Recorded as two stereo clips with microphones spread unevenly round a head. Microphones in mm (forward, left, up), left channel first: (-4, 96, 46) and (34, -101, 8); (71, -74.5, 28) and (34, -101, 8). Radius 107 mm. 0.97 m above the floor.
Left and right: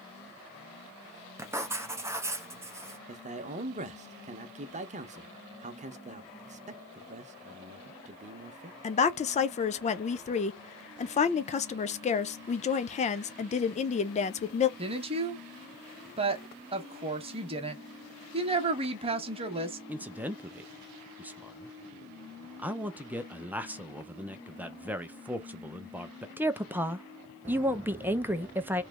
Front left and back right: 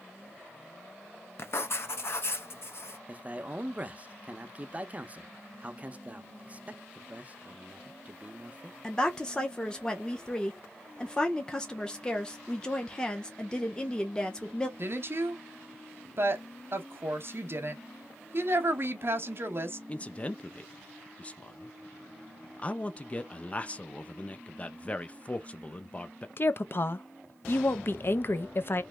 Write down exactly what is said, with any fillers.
If thy own breast cannot keep thy counsel, how canst thou expect the breast of another to be more fit? And back to Cypher's went we three, and finding customers scarce, we joined hands and did an Indian dance with Milk. Didn't you? But, of course, you didn't. You never read passenger lists. Incidentally, he smiled, I want to get a lasso over the neck of that very forcible and barbaric. Dear Papa, you won't be angry if I...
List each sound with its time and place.
1.4 s writing: 5° right, 0.9 m
3.1 s a man speaking: 115° right, 0.6 m
8.8 s a woman speaking: 140° left, 0.5 m
14.8 s a woman speaking: 135° right, 0.8 m
19.9 s a man speaking: 45° right, 0.6 m
26.4 s a woman speaking: 15° right, 0.6 m